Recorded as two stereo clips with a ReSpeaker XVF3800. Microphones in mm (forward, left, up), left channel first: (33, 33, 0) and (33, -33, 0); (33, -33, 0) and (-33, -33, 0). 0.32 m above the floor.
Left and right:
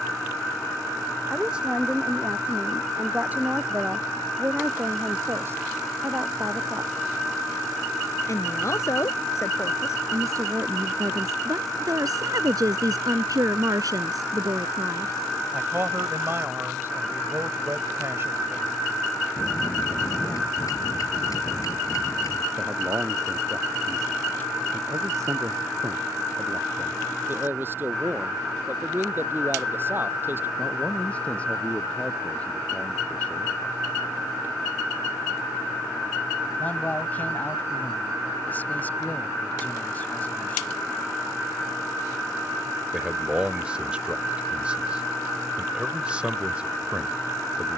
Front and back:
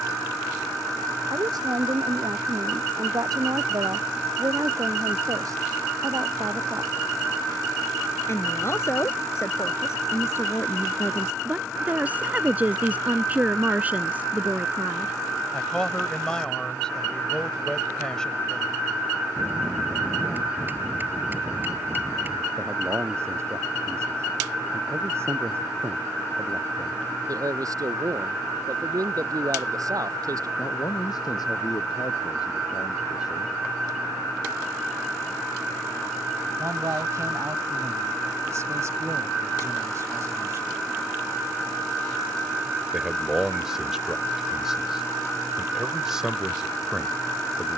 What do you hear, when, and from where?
1.3 s a woman speaking: 165° right; by 7.1 s 135° right
8.3 s a woman speaking: 45° left
10.1 s a woman speaking: 50° right
11.4 s a woman speaking: 115° right
15.5 s a man speaking: 75° right
19.4 s a bell: 120° left
22.6 s a man speaking: 130° right
27.3 s a man speaking: 150° right
30.6 s a man speaking: 20° left
36.6 s a man speaking: 150° left
42.9 s a man speaking: 115° right